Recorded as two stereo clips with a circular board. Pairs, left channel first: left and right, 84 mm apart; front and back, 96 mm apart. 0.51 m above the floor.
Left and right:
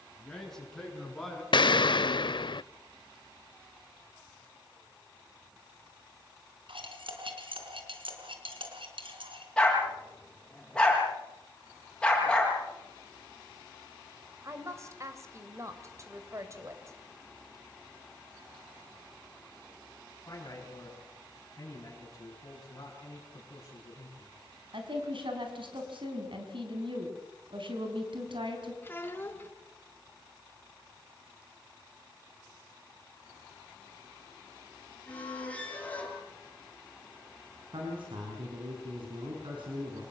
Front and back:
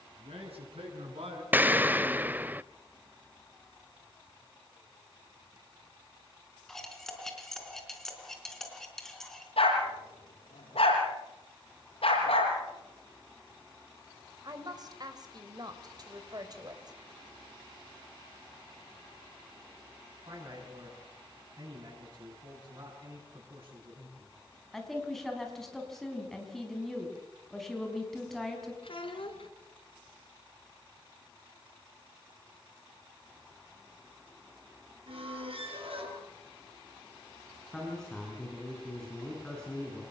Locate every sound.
0.2 s a man speaking: 175° left, 6.5 m
1.5 s an explosion: 110° left, 0.5 m
6.7 s cutlery clinking: 85° right, 3.5 m
9.6 s a dog barking: 10° left, 5.5 m
14.4 s a woman speaking: 140° right, 3 m
20.3 s a man speaking: 140° left, 6 m
24.7 s a woman speaking: 85° right, 5 m
28.8 s a child speaking: 25° left, 4 m
35.1 s a squeak: 160° left, 5 m
37.7 s a man speaking: 85° right, 5 m